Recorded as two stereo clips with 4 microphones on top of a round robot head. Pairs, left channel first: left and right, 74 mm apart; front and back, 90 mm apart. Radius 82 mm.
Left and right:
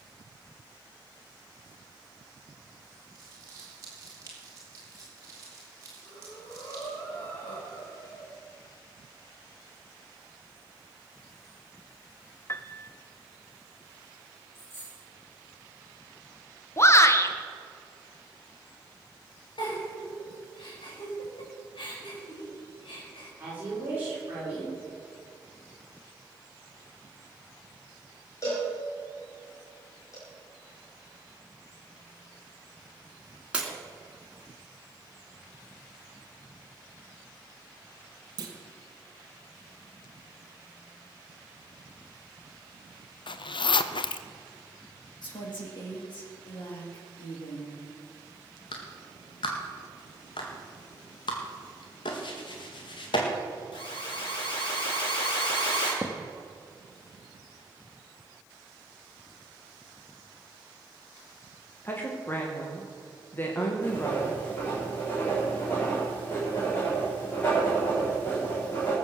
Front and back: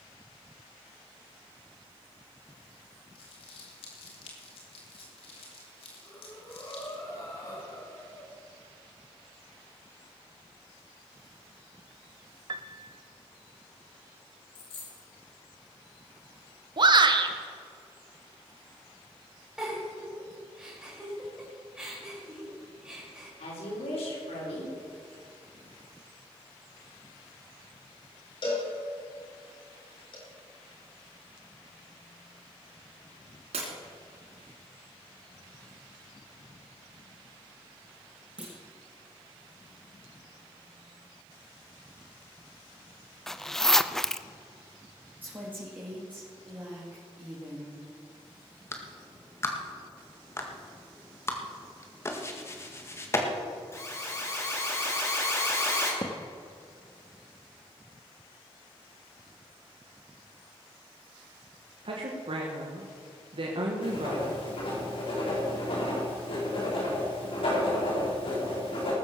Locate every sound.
3.1 s crumpling: 30° right, 3 m
6.0 s breathing: 50° left, 4 m
12.5 s a piano: 145° left, 0.8 m
14.6 s a dropped coin: 20° left, 4.5 m
16.8 s a shout: 145° left, 1.7 m
19.6 s a giggle: 95° left, 5 m
23.4 s a woman speaking: 15° right, 5.5 m
28.4 s a cowbell: 25° left, 5.5 m
33.5 s breaking glass: 165° right, 2.5 m
38.4 s a clunk: 100° right, 1.6 m
43.3 s a zipper: 85° left, 0.6 m
45.2 s a woman speaking: 110° left, 2.5 m
48.7 s a clap: 60° left, 1.9 m
53.7 s an alarm: 55° left, 3.5 m
56.0 s a thud: 5° right, 1.1 m
61.9 s a woman speaking: 155° left, 1.8 m
63.8 s writing: 20° left, 5.5 m